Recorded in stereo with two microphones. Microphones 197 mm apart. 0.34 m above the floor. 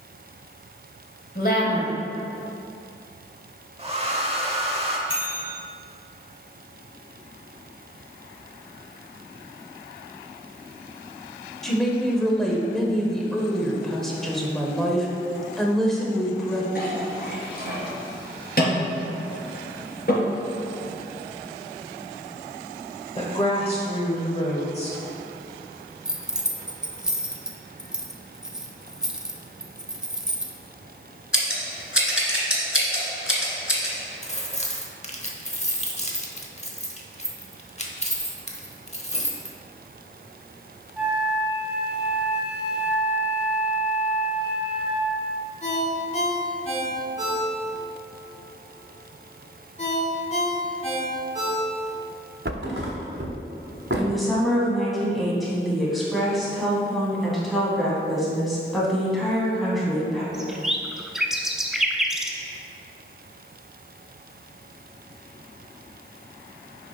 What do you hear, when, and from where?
1.4 s a woman speaking: 50° left (ahead or behind), 2 m
3.8 s a hair dryer: 30° right (ahead or behind), 0.9 m
5.1 s a bell: 25° left (ahead or behind), 1.3 m
11.6 s a woman speaking: centre (ahead or behind), 1.2 m
16.8 s a clink: 45° left (ahead or behind), 3 m
23.1 s a woman speaking: 30° left (ahead or behind), 1.1 m
26.1 s keys jangling: 5° right (ahead or behind), 0.7 m
31.3 s scissors: 85° left, 1.5 m
34.2 s keys jangling: 30° left (ahead or behind), 0.9 m
41.0 s a flute: 5° right (ahead or behind), 1.0 m
45.6 s a ringtone: 35° left (ahead or behind), 2.5 m
52.5 s a thud: 70° right (ahead or behind), 1.3 m
54.0 s a woman speaking: centre (ahead or behind), 2.5 m
60.3 s a bird: centre (ahead or behind), 0.7 m